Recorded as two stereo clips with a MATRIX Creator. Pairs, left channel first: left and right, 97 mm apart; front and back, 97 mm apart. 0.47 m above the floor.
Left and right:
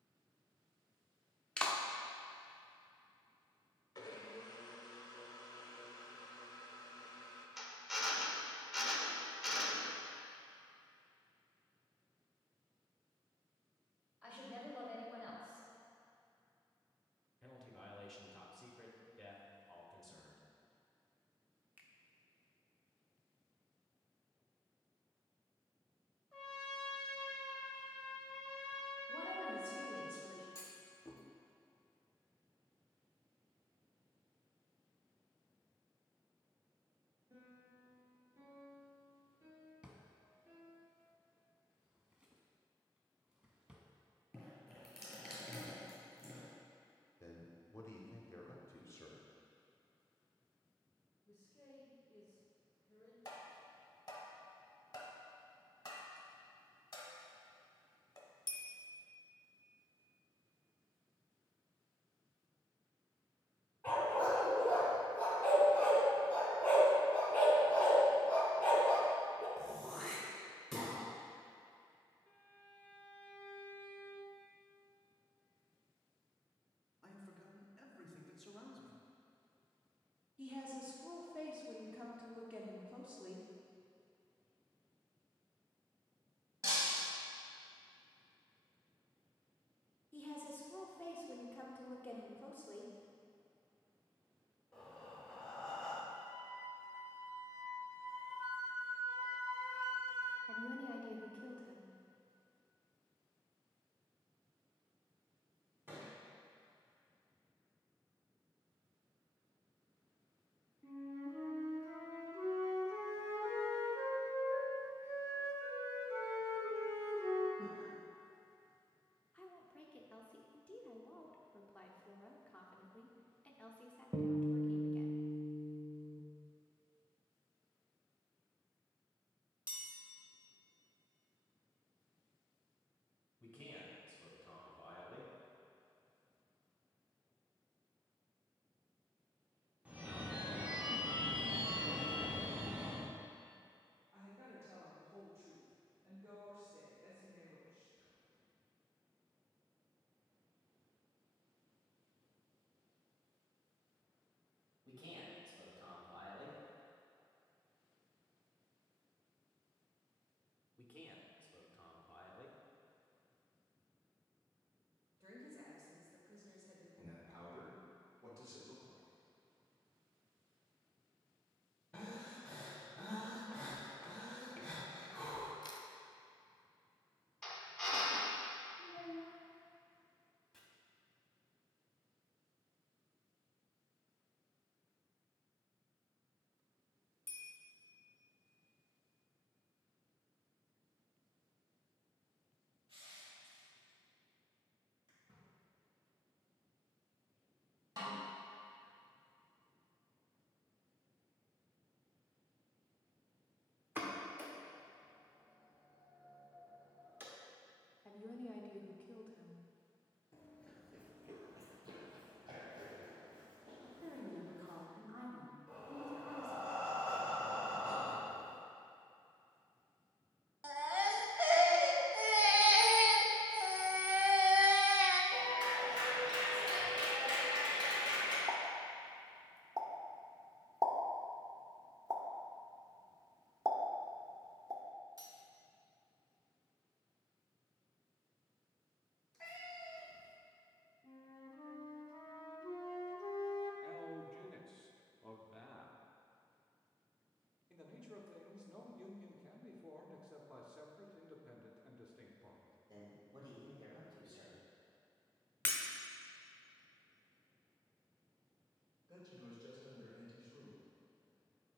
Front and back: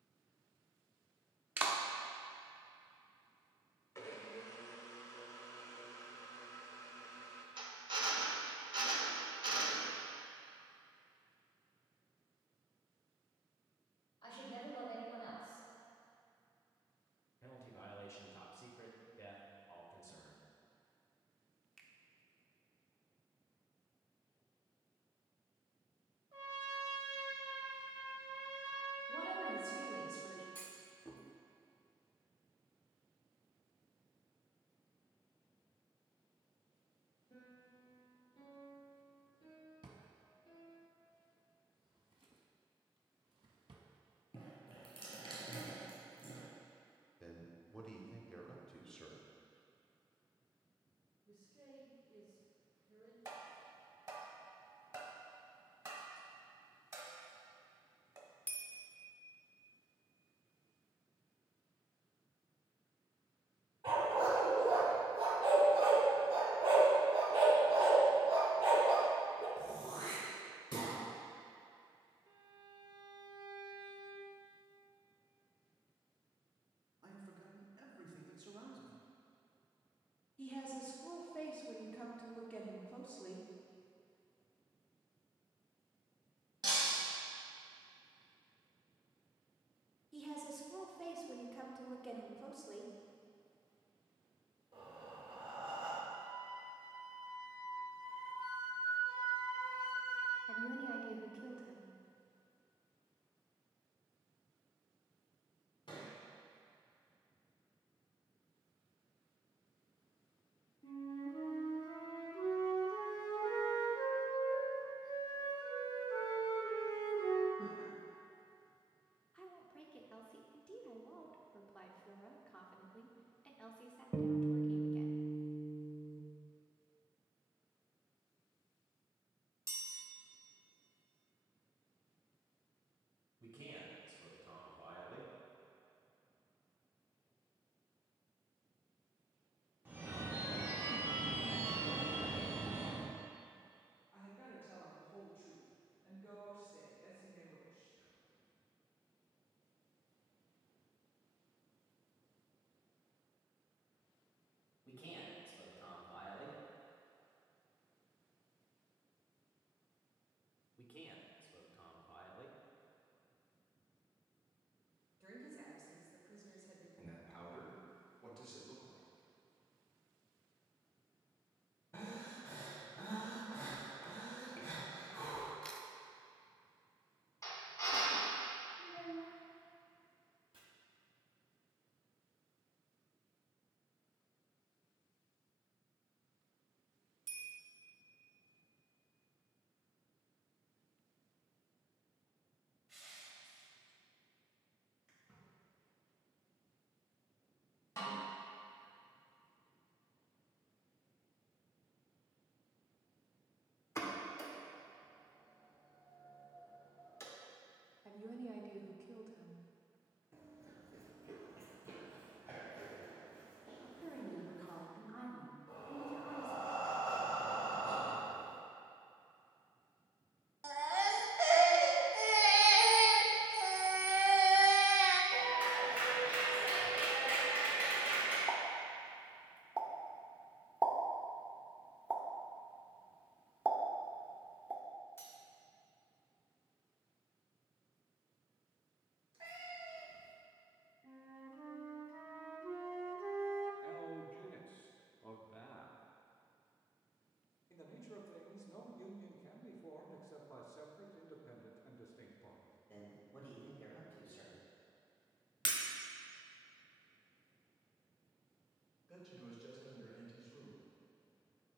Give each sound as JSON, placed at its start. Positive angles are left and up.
{"t": 1.6, "sound": "a clap", "azimuth_deg": 150, "distance_m": 0.7}
{"t": 4.0, "sound": "a blender", "azimuth_deg": 50, "distance_m": 0.7}
{"t": 7.6, "sound": "a drill", "azimuth_deg": 180, "distance_m": 0.7}
{"t": 14.2, "sound": "a woman speaking", "azimuth_deg": -15, "distance_m": 1.9}
{"t": 17.4, "sound": "a man speaking", "azimuth_deg": 0, "distance_m": 1.2}
{"t": 21.8, "sound": "a finger snap", "azimuth_deg": -80, "distance_m": 0.7}
{"t": 26.3, "sound": "a trumpet", "azimuth_deg": 170, "distance_m": 1.2}
{"t": 29.1, "sound": "a woman speaking", "azimuth_deg": -150, "distance_m": 1.4}
{"t": 30.6, "sound": "a clunk", "azimuth_deg": 60, "distance_m": 0.8}
{"t": 37.3, "sound": "a piano", "azimuth_deg": -30, "distance_m": 2.0}
{"t": 39.8, "sound": "a drawer", "azimuth_deg": -170, "distance_m": 0.9}
{"t": 44.3, "sound": "dripping", "azimuth_deg": -5, "distance_m": 2.0}
{"t": 47.2, "sound": "a man speaking", "azimuth_deg": 75, "distance_m": 0.8}
{"t": 51.3, "sound": "a man speaking", "azimuth_deg": 135, "distance_m": 1.6}
{"t": 53.2, "sound": "tapping", "azimuth_deg": 135, "distance_m": 1.2}
{"t": 58.5, "sound": "a bell", "azimuth_deg": 70, "distance_m": 0.6}
{"t": 63.8, "sound": "a dog barking", "azimuth_deg": 160, "distance_m": 1.7}
{"t": 69.6, "sound": "throat clearing", "azimuth_deg": 0, "distance_m": 2.0}
{"t": 72.3, "sound": "a violin", "azimuth_deg": 160, "distance_m": 0.6}
{"t": 77.0, "sound": "a man speaking", "azimuth_deg": 175, "distance_m": 1.1}
{"t": 80.4, "sound": "a woman speaking", "azimuth_deg": -45, "distance_m": 1.1}
{"t": 86.6, "sound": "breaking glass", "azimuth_deg": -145, "distance_m": 1.6}
{"t": 90.1, "sound": "a woman speaking", "azimuth_deg": 90, "distance_m": 0.9}
{"t": 94.7, "sound": "breathing", "azimuth_deg": 170, "distance_m": 1.1}
{"t": 96.1, "sound": "a flute", "azimuth_deg": -155, "distance_m": 1.9}
{"t": 100.5, "sound": "a woman speaking", "azimuth_deg": 125, "distance_m": 0.8}
{"t": 105.9, "sound": "a thud", "azimuth_deg": -25, "distance_m": 1.8}
{"t": 110.8, "sound": "a flute", "azimuth_deg": -30, "distance_m": 1.3}
{"t": 117.6, "sound": "laughter", "azimuth_deg": -80, "distance_m": 2.0}
{"t": 119.3, "sound": "a woman speaking", "azimuth_deg": 50, "distance_m": 0.7}
{"t": 124.1, "sound": "a guitar", "azimuth_deg": -125, "distance_m": 0.5}
{"t": 129.7, "sound": "a chime", "azimuth_deg": -155, "distance_m": 1.2}
{"t": 133.4, "sound": "a man speaking", "azimuth_deg": 155, "distance_m": 2.0}
{"t": 139.8, "sound": "a phone ringing", "azimuth_deg": -145, "distance_m": 0.8}
{"t": 144.1, "sound": "a woman speaking", "azimuth_deg": -55, "distance_m": 1.4}
{"t": 148.0, "sound": "whispering", "azimuth_deg": -165, "distance_m": 1.1}
{"t": 154.8, "sound": "a man speaking", "azimuth_deg": -65, "distance_m": 2.0}
{"t": 160.8, "sound": "a man speaking", "azimuth_deg": 45, "distance_m": 0.8}
{"t": 165.2, "sound": "a woman speaking", "azimuth_deg": -135, "distance_m": 1.7}
{"t": 167.0, "sound": "a man speaking", "azimuth_deg": -80, "distance_m": 1.7}
{"t": 171.9, "sound": "breathing", "azimuth_deg": 20, "distance_m": 1.4}
{"t": 175.6, "sound": "a camera shutter", "azimuth_deg": 80, "distance_m": 0.6}
{"t": 177.4, "sound": "a drill", "azimuth_deg": 10, "distance_m": 1.3}
{"t": 178.8, "sound": "a child speaking", "azimuth_deg": 140, "distance_m": 1.9}
{"t": 180.5, "sound": "chopping", "azimuth_deg": 175, "distance_m": 1.3}
{"t": 187.3, "sound": "a bell", "azimuth_deg": 100, "distance_m": 1.3}
{"t": 192.9, "sound": "crushing", "azimuth_deg": -90, "distance_m": 0.9}
{"t": 195.1, "sound": "a splash", "azimuth_deg": -100, "distance_m": 2.0}
{"t": 198.0, "sound": "a snare drum", "azimuth_deg": -55, "distance_m": 2.0}
{"t": 203.9, "sound": "a pop", "azimuth_deg": -35, "distance_m": 0.9}
{"t": 208.1, "sound": "a woman speaking", "azimuth_deg": 150, "distance_m": 0.8}
{"t": 210.3, "sound": "running footsteps", "azimuth_deg": 125, "distance_m": 0.6}
{"t": 213.8, "sound": "a woman speaking", "azimuth_deg": -70, "distance_m": 1.2}
{"t": 215.7, "sound": "breathing", "azimuth_deg": -20, "distance_m": 1.8}
{"t": 220.6, "sound": "a baby crying", "azimuth_deg": -140, "distance_m": 0.5}
{"t": 225.3, "sound": "a clap", "azimuth_deg": -115, "distance_m": 2.0}
{"t": 228.5, "sound": "a pop", "azimuth_deg": -115, "distance_m": 0.6}
{"t": 235.2, "sound": "cutlery clinking", "azimuth_deg": -55, "distance_m": 0.8}
{"t": 239.3, "sound": "a cat meowing", "azimuth_deg": 175, "distance_m": 2.0}
{"t": 241.0, "sound": "a flute", "azimuth_deg": 115, "distance_m": 0.7}
{"t": 243.8, "sound": "a man speaking", "azimuth_deg": 15, "distance_m": 0.7}
{"t": 247.7, "sound": "a man speaking", "azimuth_deg": -20, "distance_m": 0.9}
{"t": 252.9, "sound": "a man speaking", "azimuth_deg": -65, "distance_m": 1.8}
{"t": 255.7, "sound": "breaking glass", "azimuth_deg": 20, "distance_m": 0.7}
{"t": 259.1, "sound": "a man speaking", "azimuth_deg": -90, "distance_m": 2.0}